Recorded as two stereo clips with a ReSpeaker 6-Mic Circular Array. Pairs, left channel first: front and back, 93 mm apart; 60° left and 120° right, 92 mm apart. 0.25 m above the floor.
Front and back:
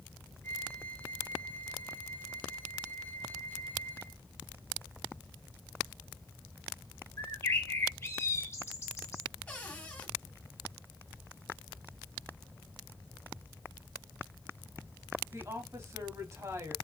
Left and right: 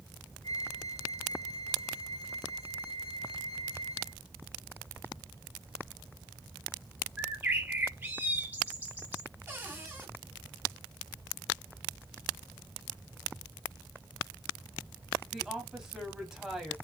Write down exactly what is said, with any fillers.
The officer retired.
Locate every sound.
0.4 s a flute: 65° left, 0.9 m
7.2 s a bird: 55° right, 1.3 m
9.5 s a cupboard door: 70° right, 1.7 m
15.3 s a woman speaking: 160° left, 1.7 m